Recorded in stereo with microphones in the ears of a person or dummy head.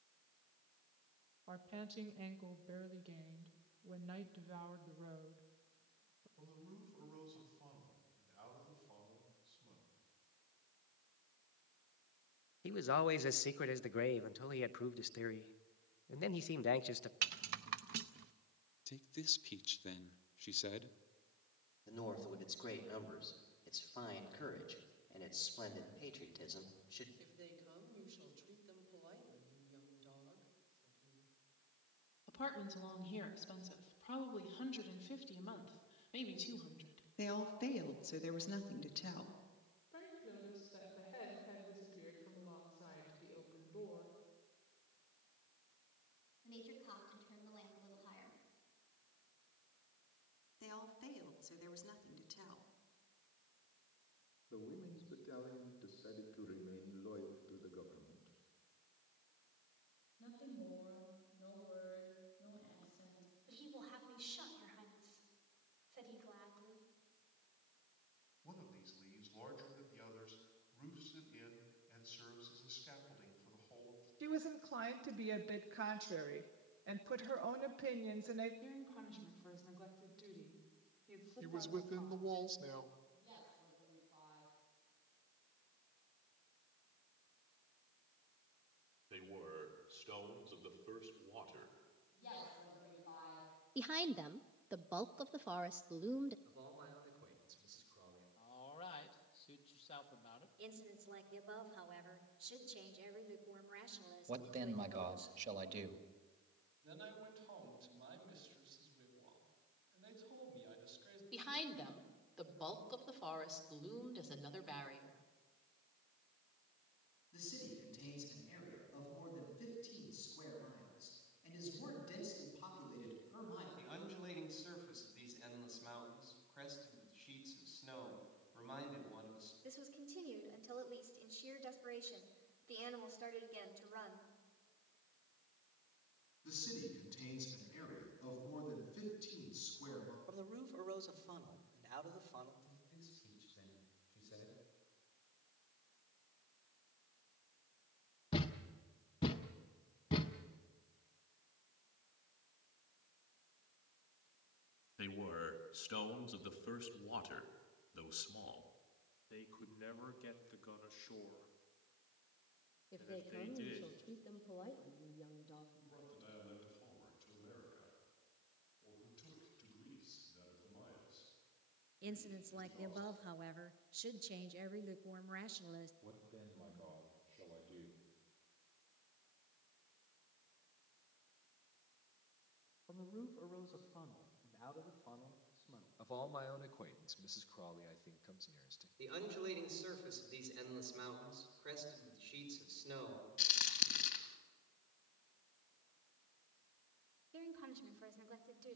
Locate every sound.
1.5 s a woman speaking: 35° right (ahead or behind), 1.4 m
6.4 s a man speaking: 65° right (ahead or behind), 7.5 m
12.6 s a man speaking: 65° left (ahead or behind), 0.6 m
17.2 s a rattle: 50° right (ahead or behind), 0.7 m
18.9 s a man speaking: 35° left (ahead or behind), 0.7 m
21.9 s a man speaking: 25° left (ahead or behind), 3 m
27.2 s a woman speaking: 80° right, 5.5 m
32.3 s a woman speaking: 40° left (ahead or behind), 2.5 m
37.2 s a woman speaking: 45° left (ahead or behind), 1.9 m
39.9 s a woman speaking: 30° left (ahead or behind), 5 m
46.4 s a woman speaking: 30° left (ahead or behind), 8 m
50.6 s a woman speaking: 80° left, 3 m
54.5 s a man speaking: 60° left (ahead or behind), 2.5 m
60.2 s a woman speaking: 40° left (ahead or behind), 7 m
63.5 s a woman speaking: 60° right (ahead or behind), 7.5 m
68.4 s a man speaking: 5° left (ahead or behind), 7.5 m
74.2 s a woman speaking: 65° right (ahead or behind), 1.1 m
78.6 s a woman speaking: centre (ahead or behind), 4 m
81.4 s a woman speaking: 80° right, 1.9 m
83.1 s a woman speaking: 30° right (ahead or behind), 8 m
89.1 s a man speaking: 40° right (ahead or behind), 4 m
92.1 s a woman speaking: 50° left (ahead or behind), 8 m
93.8 s a woman speaking: 10° right (ahead or behind), 0.5 m
96.5 s a man speaking: 75° right (ahead or behind), 4.5 m
98.4 s a man speaking: 35° left (ahead or behind), 1.7 m
100.6 s a woman speaking: 75° right (ahead or behind), 4 m
104.3 s a man speaking: 45° right (ahead or behind), 2 m
106.8 s a man speaking: 85° right, 7 m
111.3 s a woman speaking: 5° right (ahead or behind), 3 m
117.3 s a man speaking: 35° left (ahead or behind), 9 m
123.8 s a man speaking: centre (ahead or behind), 7.5 m
129.6 s a woman speaking: 55° right (ahead or behind), 3 m
136.4 s a man speaking: 40° left (ahead or behind), 8.5 m
140.3 s a man speaking: 60° right (ahead or behind), 2.5 m
142.6 s a man speaking: 65° left (ahead or behind), 4.5 m
148.3 s a thud: 20° left (ahead or behind), 0.8 m
155.0 s a man speaking: 80° left, 2 m
159.3 s a man speaking: 70° left (ahead or behind), 1.3 m
162.9 s a woman speaking: 20° left (ahead or behind), 2 m
165.8 s a man speaking: 25° left (ahead or behind), 8 m
172.0 s a woman speaking: 50° right (ahead or behind), 0.8 m
176.0 s a man speaking: 45° right (ahead or behind), 3.5 m
182.9 s a man speaking: 15° left (ahead or behind), 1.7 m
186.0 s a man speaking: 20° left (ahead or behind), 1.3 m
189.0 s a man speaking: 75° right (ahead or behind), 5 m
193.4 s a crack: 40° left (ahead or behind), 1.7 m
197.3 s a woman speaking: 90° right, 3 m